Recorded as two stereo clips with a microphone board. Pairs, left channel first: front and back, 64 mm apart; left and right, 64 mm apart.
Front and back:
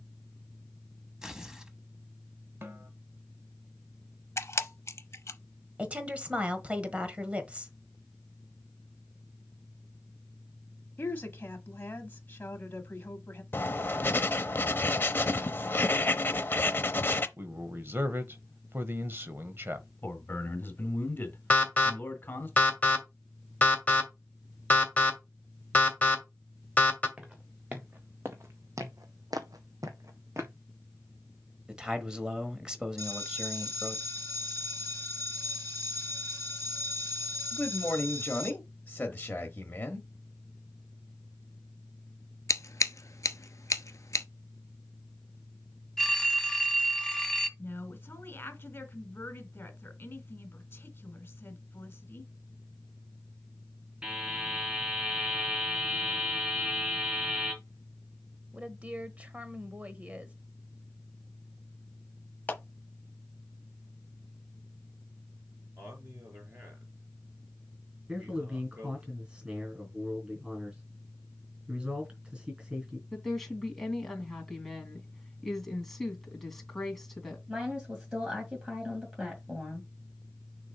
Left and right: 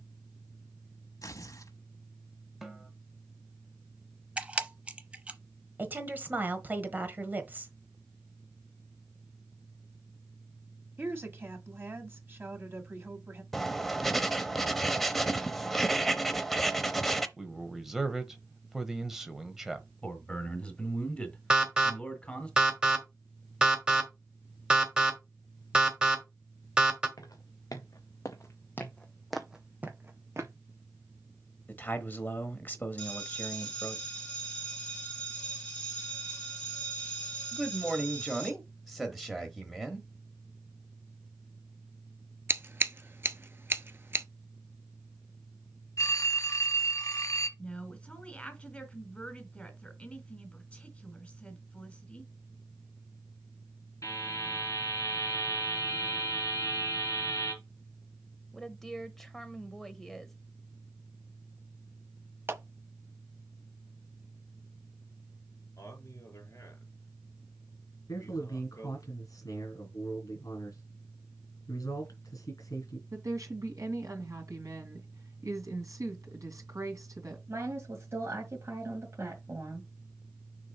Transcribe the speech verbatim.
A tender smile played about her lips. "Here's a cab, lads," shouted a rehoboth. "We will reserve it for the ensuing chapter." "Poor Bernard has been wounded. And Lord Constable..." The tide was low, exposing a luxuriant growth. "Good morning, Johnny," said the Shaggy Man. "No, it's only after they're converted threats or anything in particular," said Felicity. What a dear, charming boy he is. On the other hand, fearful of being caught in the snare of worldly honors, he resolved to seek safety. That there should be any unhappy men is in sooth a disgrace to the... Minus was still occupied on the platform.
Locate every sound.
1.2 s tearing paper: 105° left, 0.9 m
2.6 s a snare drum: 170° right, 1.3 m
4.4 s a camera shutter: 25° right, 0.8 m
5.8 s a woman speaking: 120° right, 1.4 m
11.0 s a woman speaking: 50° right, 1.6 m
13.5 s writing: 5° left, 0.7 m
17.4 s a man speaking: 170° right, 1.1 m
20.0 s a man speaking: 30° left, 1.6 m
21.5 s an alarm: 35° right, 2.0 m
27.2 s footsteps: 115° left, 2.5 m; by 30.5 s 130° right, 1.6 m
31.7 s a man speaking: 115° left, 1.2 m
33.0 s a bell: 160° left, 2.5 m
37.5 s a man speaking: 5° right, 1.1 m
42.5 s scissors: 35° right, 0.9 m
46.0 s a phone ringing: 90° left, 1.3 m
47.6 s a woman speaking: 25° left, 1.7 m
54.0 s a buzzer: 110° left, 4 m
58.5 s a woman speaking: 170° left, 0.9 m
62.5 s a clap: 50° right, 1.1 m
65.8 s a man speaking: 135° left, 3.5 m
68.1 s a man speaking: 110° left, 3 m
73.1 s a woman speaking: 85° right, 2.5 m
77.5 s a woman speaking: 105° right, 2 m